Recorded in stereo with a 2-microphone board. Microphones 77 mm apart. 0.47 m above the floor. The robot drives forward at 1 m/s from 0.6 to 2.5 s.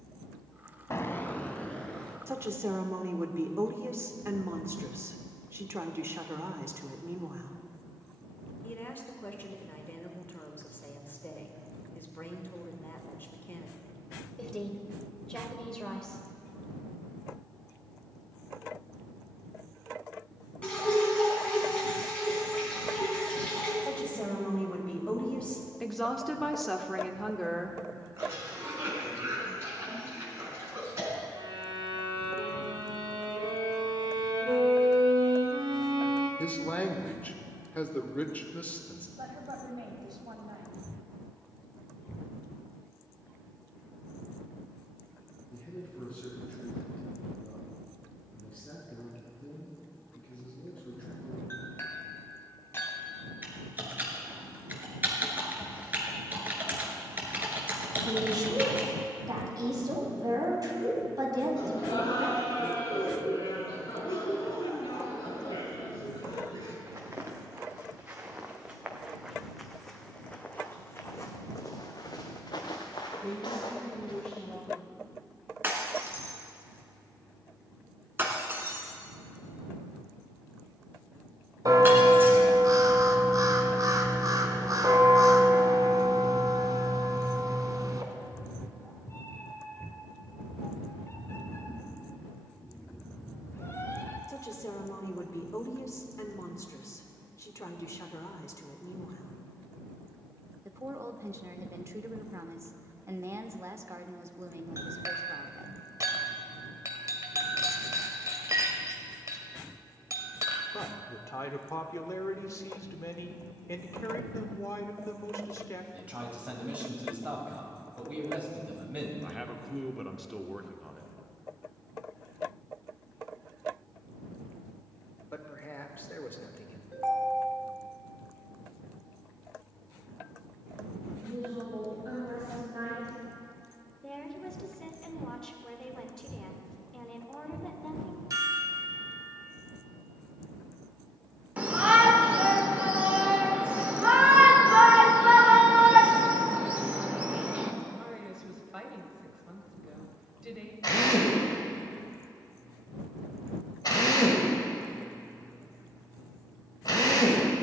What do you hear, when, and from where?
0.9 s an explosion: 40° left (ahead or behind), 0.6 m; by 2.2 s 15° left (ahead or behind), 1.8 m
2.3 s a woman speaking: 35° right (ahead or behind), 1.0 m
8.6 s a woman speaking: 25° left (ahead or behind), 1.5 m
14.4 s a woman speaking: 10° left (ahead or behind), 1.9 m
20.6 s dripping: 15° left (ahead or behind), 4.5 m
23.8 s a woman speaking: 15° left (ahead or behind), 2.5 m
25.8 s a woman speaking: centre (ahead or behind), 0.8 m
28.2 s a cough: 35° right (ahead or behind), 4 m
31.3 s a violin: 75° right (ahead or behind), 2 m
36.4 s a man speaking: 20° left (ahead or behind), 1.1 m
39.2 s a woman speaking: 70° right (ahead or behind), 2.5 m
45.5 s a man speaking: 15° left (ahead or behind), 4.5 m
51.5 s a clink: 30° left (ahead or behind), 1.9 m
53.4 s typing on a keyboard: 25° right (ahead or behind), 1.9 m
58.0 s a woman speaking: 55° right (ahead or behind), 3.5 m
61.6 s laughter: 65° left (ahead or behind), 5.5 m
66.9 s footsteps: 35° right (ahead or behind), 2.5 m; by 74.2 s 75° left (ahead or behind), 2.5 m
73.2 s a woman speaking: 10° left (ahead or behind), 3 m
75.6 s breaking glass: 30° right (ahead or behind), 1.7 m
81.7 s a bell: 50° right (ahead or behind), 1.2 m
88.1 s a cat meowing: 35° left (ahead or behind), 1.7 m
94.3 s a woman speaking: 40° left (ahead or behind), 1.3 m
100.7 s a woman speaking: 40° right (ahead or behind), 0.9 m
104.8 s a clink: 45° right (ahead or behind), 1.5 m
110.7 s a man speaking: 40° left (ahead or behind), 0.9 m
115.9 s a man speaking: 20° right (ahead or behind), 3 m
119.2 s a man speaking: centre (ahead or behind), 0.9 m
125.3 s a man speaking: 25° left (ahead or behind), 1.1 m
126.9 s a ringtone: 15° right (ahead or behind), 2.5 m
131.1 s a woman speaking: 50° right (ahead or behind), 3.5 m
134.0 s a woman speaking: 5° left (ahead or behind), 1.7 m
138.3 s a chime: 50° right (ahead or behind), 2.5 m
141.6 s a shout: 20° right (ahead or behind), 1.7 m
147.9 s a woman speaking: 10° right (ahead or behind), 1.8 m
150.8 s a drill: 55° left (ahead or behind), 2.5 m